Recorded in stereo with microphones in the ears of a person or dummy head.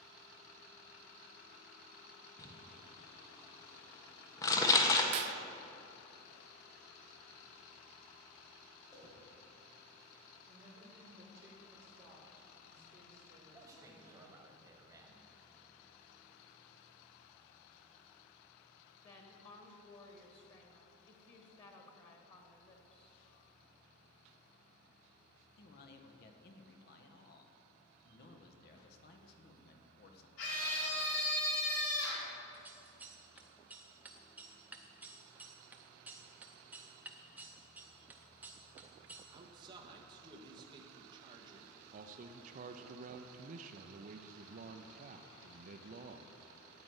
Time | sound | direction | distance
2.4 | crumpling | 25° left (ahead or behind) | 1.4 m
5.1 | a clap | 40° right (ahead or behind) | 0.6 m
8.9 | a whoosh | 25° left (ahead or behind) | 5 m
10.5 | a woman speaking | 10° right (ahead or behind) | 4.5 m
13.5 | a man speaking | 20° right (ahead or behind) | 1.0 m
19.0 | a woman speaking | 30° left (ahead or behind) | 1.6 m
25.6 | a man speaking | 65° left (ahead or behind) | 1.5 m
30.4 | a scream | 85° left | 4.5 m
32.5 | scissors | 10° right (ahead or behind) | 0.5 m
39.3 | a man speaking | 25° right (ahead or behind) | 1.4 m
41.9 | a man speaking | 45° right (ahead or behind) | 0.6 m